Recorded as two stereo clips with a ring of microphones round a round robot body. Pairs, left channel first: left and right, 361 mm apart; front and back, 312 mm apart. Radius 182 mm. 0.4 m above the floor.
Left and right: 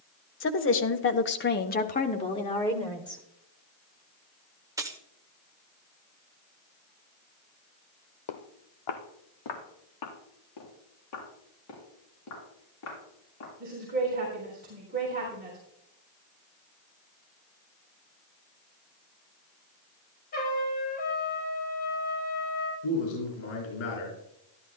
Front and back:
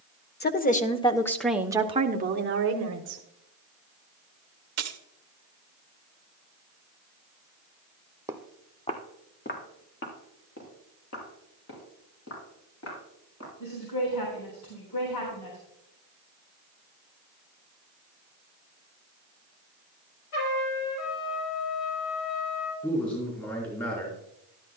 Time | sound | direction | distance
0.4 | a woman speaking | 45° left | 1.2 m
4.8 | keys jangling | 170° right | 1.1 m
8.3 | footsteps | 100° left | 1.3 m
13.6 | a woman speaking | 30° right | 3.5 m
20.3 | a trumpet | 25° left | 6.5 m
22.8 | a man speaking | 75° left | 4.5 m